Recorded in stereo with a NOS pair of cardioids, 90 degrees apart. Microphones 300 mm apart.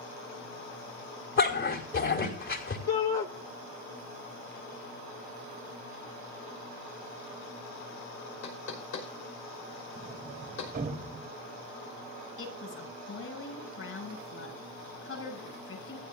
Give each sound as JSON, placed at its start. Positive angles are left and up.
{"t": 1.4, "sound": "a dog barking", "azimuth_deg": 45, "distance_m": 5.5}
{"t": 2.9, "sound": "a shout", "azimuth_deg": 60, "distance_m": 3.5}
{"t": 8.4, "sound": "knocking", "azimuth_deg": 65, "distance_m": 5.0}
{"t": 9.9, "sound": "a sliding door", "azimuth_deg": -35, "distance_m": 3.0}
{"t": 12.4, "sound": "a woman speaking", "azimuth_deg": 50, "distance_m": 7.5}